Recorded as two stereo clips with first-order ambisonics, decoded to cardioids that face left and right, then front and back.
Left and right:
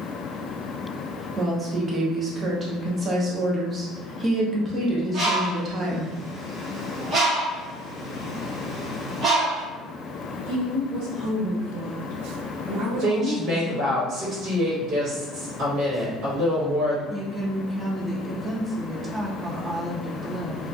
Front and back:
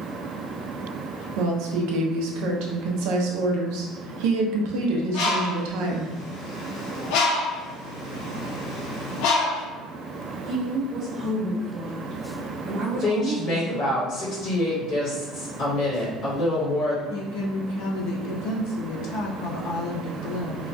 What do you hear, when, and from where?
1.4 s a woman speaking: 160° right, 0.7 m
5.1 s a bird: 20° right, 0.8 m
10.4 s a woman speaking: 125° right, 1.2 m
12.9 s a woman speaking: 40° right, 1.2 m
17.1 s a woman speaking: 15° right, 0.7 m